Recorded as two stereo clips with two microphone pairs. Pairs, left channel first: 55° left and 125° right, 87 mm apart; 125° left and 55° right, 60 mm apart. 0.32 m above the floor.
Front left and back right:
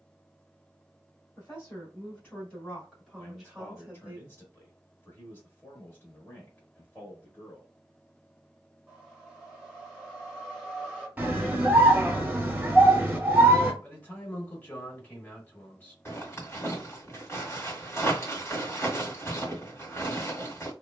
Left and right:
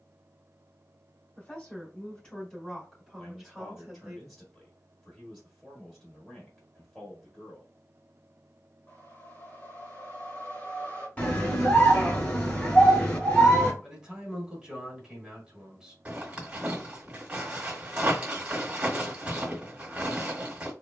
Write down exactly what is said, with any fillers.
Professor moved toward the rock upon Lyman's which Hans had laid instantly, for he was the foremost in the rank, and followed the girl. By the time Uncle John came out to him...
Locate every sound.
1.4 s a woman speaking: 75° left, 1.7 m; by 4.2 s 90° right, 1.4 m
3.2 s a man speaking: 45° left, 1.1 m
8.9 s a whoosh: 140° left, 1.7 m
11.2 s a scream: 175° left, 1.1 m
13.8 s a man speaking: 10° left, 1.2 m
16.1 s a zipper: 5° left, 1.3 m